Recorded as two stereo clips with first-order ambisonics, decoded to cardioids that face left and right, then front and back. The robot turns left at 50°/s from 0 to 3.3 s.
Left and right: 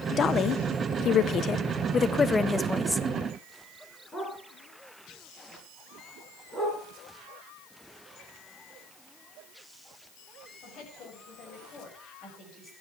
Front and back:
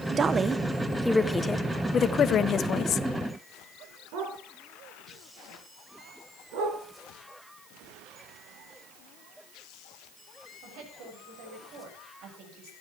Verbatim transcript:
Dolly, he repeated, with a quiver in his voice.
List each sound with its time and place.
0.1 s a woman speaking: 135° left, 0.7 m; by 3.1 s 15° right, 0.7 m
4.1 s a dog barking: 170° left, 5.5 m
10.6 s a woman speaking: 145° left, 6.5 m